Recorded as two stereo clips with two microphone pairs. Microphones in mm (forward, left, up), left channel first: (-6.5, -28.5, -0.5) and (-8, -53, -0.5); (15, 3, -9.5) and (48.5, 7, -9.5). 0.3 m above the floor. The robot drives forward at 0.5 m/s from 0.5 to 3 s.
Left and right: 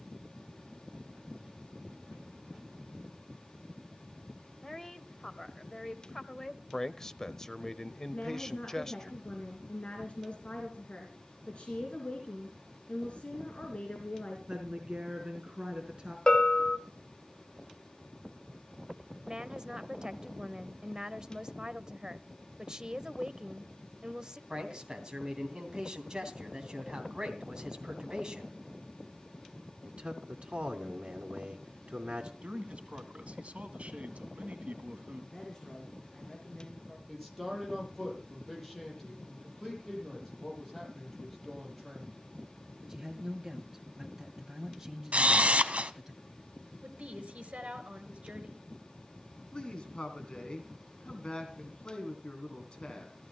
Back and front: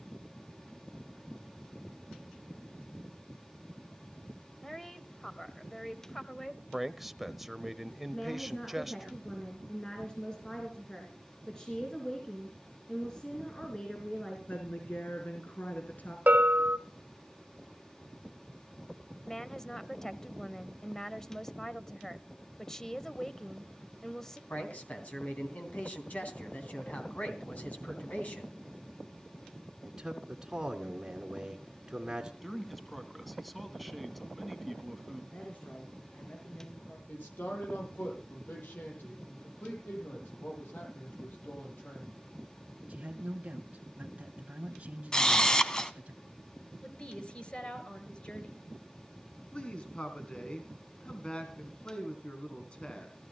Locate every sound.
4.6 s a woman speaking: 125° left, 1.1 m
6.7 s a man speaking: 75° left, 0.9 m
8.1 s a woman speaking: 120° left, 3.5 m
14.5 s a woman speaking: 145° right, 3.5 m
16.3 s a bell: 35° left, 1.7 m
19.2 s a woman speaking: 110° right, 1.0 m
24.5 s a man speaking: 145° right, 3 m
29.8 s a man speaking: 65° right, 2 m
32.4 s a man speaking: 85° right, 2.0 m
35.3 s a woman speaking: 155° left, 4 m
37.1 s a man speaking: 170° left, 9 m
42.9 s a man speaking: 30° right, 1.8 m
45.1 s a camera shutter: 105° right, 1.2 m
46.8 s a woman speaking: 120° right, 4 m
49.5 s a man speaking: 130° left, 2.5 m